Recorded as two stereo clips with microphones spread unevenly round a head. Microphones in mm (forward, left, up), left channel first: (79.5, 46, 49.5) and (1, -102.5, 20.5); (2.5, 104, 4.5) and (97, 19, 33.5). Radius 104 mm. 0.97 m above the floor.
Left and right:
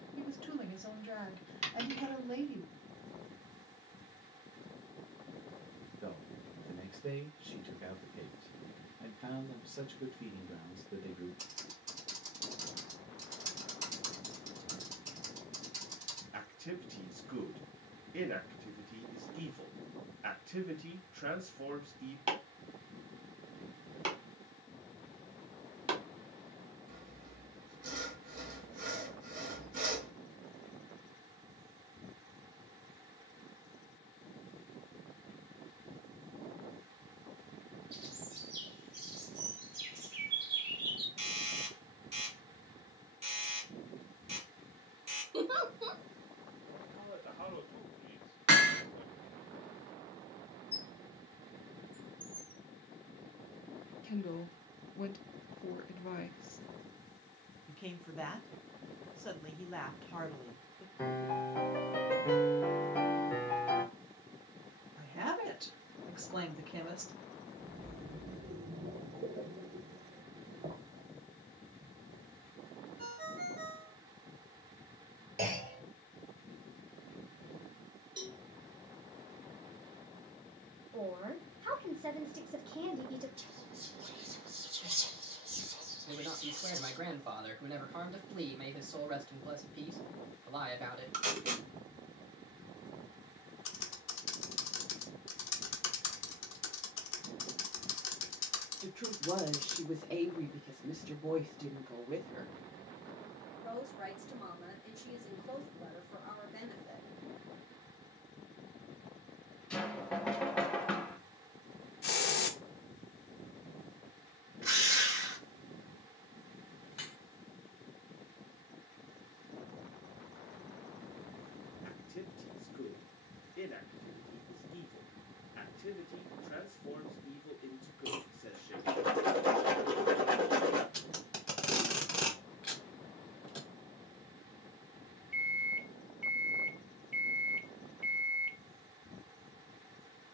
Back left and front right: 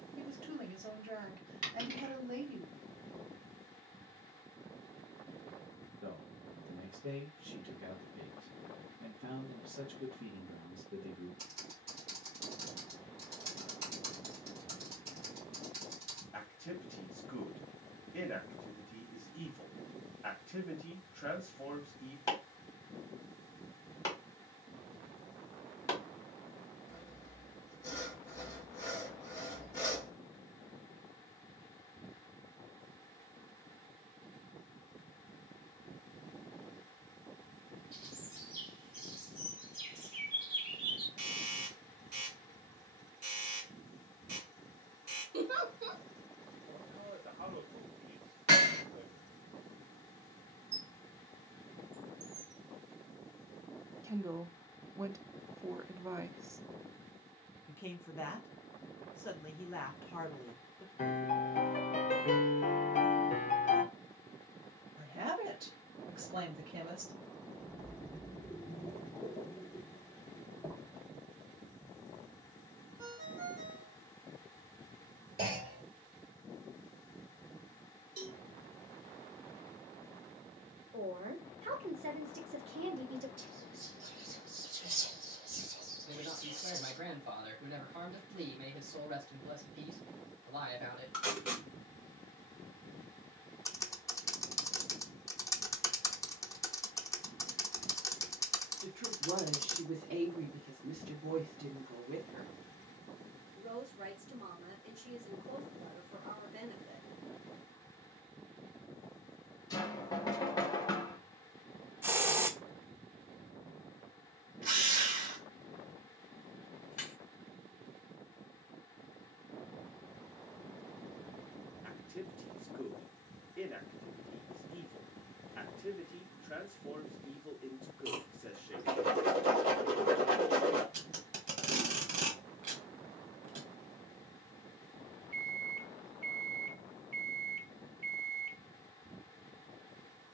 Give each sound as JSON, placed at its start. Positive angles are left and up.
{"t": 0.2, "sound": "a woman speaking", "azimuth_deg": -60, "distance_m": 2.0}
{"t": 1.6, "sound": "a dropped coin", "azimuth_deg": -65, "distance_m": 1.7}
{"t": 6.0, "sound": "a man speaking", "azimuth_deg": -65, "distance_m": 1.3}
{"t": 11.4, "sound": "typing on a keyboard", "azimuth_deg": -75, "distance_m": 2.0}
{"t": 16.3, "sound": "a man speaking", "azimuth_deg": -145, "distance_m": 1.3}
{"t": 22.3, "sound": "chopping", "azimuth_deg": -165, "distance_m": 1.4}
{"t": 26.9, "sound": "sawing", "azimuth_deg": -155, "distance_m": 1.2}
{"t": 37.9, "sound": "a bird", "azimuth_deg": -95, "distance_m": 2.0}
{"t": 41.2, "sound": "a doorbell", "azimuth_deg": -75, "distance_m": 2.5}
{"t": 45.3, "sound": "a giggle", "azimuth_deg": -55, "distance_m": 0.8}
{"t": 46.7, "sound": "a man speaking", "azimuth_deg": -85, "distance_m": 2.0}
{"t": 48.5, "sound": "hammering", "azimuth_deg": -100, "distance_m": 1.7}
{"t": 50.7, "sound": "a squeak", "azimuth_deg": -55, "distance_m": 2.5}
{"t": 54.0, "sound": "a woman speaking", "azimuth_deg": 30, "distance_m": 0.7}
{"t": 57.7, "sound": "a man speaking", "azimuth_deg": 155, "distance_m": 1.0}
{"t": 61.0, "sound": "a piano", "azimuth_deg": 130, "distance_m": 0.7}
{"t": 65.0, "sound": "a woman speaking", "azimuth_deg": -55, "distance_m": 1.9}
{"t": 67.6, "sound": "a splash", "azimuth_deg": -150, "distance_m": 1.1}
{"t": 73.0, "sound": "a ringtone", "azimuth_deg": -90, "distance_m": 1.8}
{"t": 75.4, "sound": "a clunk", "azimuth_deg": -80, "distance_m": 2.0}
{"t": 78.2, "sound": "a cowbell", "azimuth_deg": -50, "distance_m": 1.6}
{"t": 80.9, "sound": "a woman speaking", "azimuth_deg": -55, "distance_m": 1.6}
{"t": 83.4, "sound": "whispering", "azimuth_deg": -70, "distance_m": 2.0}
{"t": 86.1, "sound": "a man speaking", "azimuth_deg": -60, "distance_m": 2.0}
{"t": 91.1, "sound": "tape being pulled", "azimuth_deg": -135, "distance_m": 1.4}
{"t": 93.7, "sound": "typing on a keyboard", "azimuth_deg": 75, "distance_m": 0.9}
{"t": 98.8, "sound": "a woman speaking", "azimuth_deg": -45, "distance_m": 1.3}
{"t": 103.5, "sound": "a woman speaking", "azimuth_deg": -50, "distance_m": 1.8}
{"t": 109.7, "sound": "knocking", "azimuth_deg": 155, "distance_m": 0.6}
{"t": 112.0, "sound": "a hiss", "azimuth_deg": 35, "distance_m": 0.7}
{"t": 114.6, "sound": "a drill", "azimuth_deg": -45, "distance_m": 2.0}
{"t": 116.9, "sound": "dripping", "azimuth_deg": 115, "distance_m": 0.9}
{"t": 121.8, "sound": "a man speaking", "azimuth_deg": 55, "distance_m": 1.0}
{"t": 128.1, "sound": "a whoosh", "azimuth_deg": -55, "distance_m": 2.0}
{"t": 130.9, "sound": "tape being pulled", "azimuth_deg": -25, "distance_m": 1.5}
{"t": 135.3, "sound": "a microwave", "azimuth_deg": -35, "distance_m": 0.6}